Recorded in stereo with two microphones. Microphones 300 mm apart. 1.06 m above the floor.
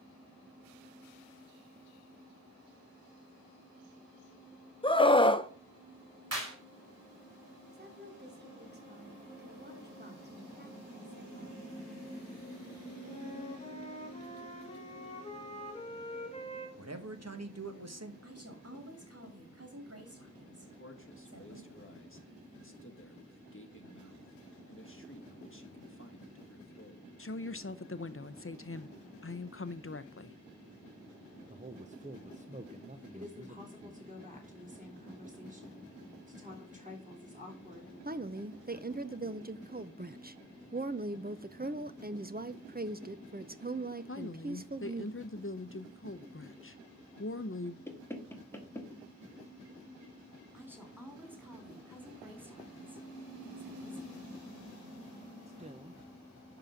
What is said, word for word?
Whatever Johnny Dewitt was saying. I shall always call you Cousin Greystockings. Fortress raised her eyes and stood there with a gaping mouth and a shriek which she confined to her throat. Show yourself at the window and say to him, I am coming directly. The hole was filled with smoke and nothing. It is impossible to go back to the same conversation. To talk of trifles is awkward. Finally, they entered the village of Cold Branch. Warmly, both the colonel and his wife praised it for its homelike Finally, and peaceful they beauty. entered the village of Cold Branch. Warmly. I shall always call you Cousin Greystockings. Still,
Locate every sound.
4.8 s a scream: 15° left (ahead or behind), 0.7 m
6.3 s a clap: 55° right (ahead or behind), 4.5 m
7.7 s a woman speaking: 35° right (ahead or behind), 2.5 m
13.0 s a flute: 20° left (ahead or behind), 1.6 m
16.8 s a man speaking: 60° right (ahead or behind), 1.1 m
18.2 s a woman speaking: 50° right (ahead or behind), 2.5 m
20.6 s a man speaking: 45° left (ahead or behind), 1.6 m
27.2 s a woman speaking: 45° left (ahead or behind), 0.5 m
31.5 s a man speaking: 25° right (ahead or behind), 0.6 m
33.1 s a woman speaking: 25° right (ahead or behind), 3.5 m
38.0 s a woman speaking: 30° right (ahead or behind), 0.6 m
44.1 s a woman speaking: 45° left (ahead or behind), 0.7 m
47.9 s knocking: 10° left (ahead or behind), 1.4 m
50.5 s a woman speaking: 5° right (ahead or behind), 3 m
55.5 s a woman speaking: 20° right (ahead or behind), 0.8 m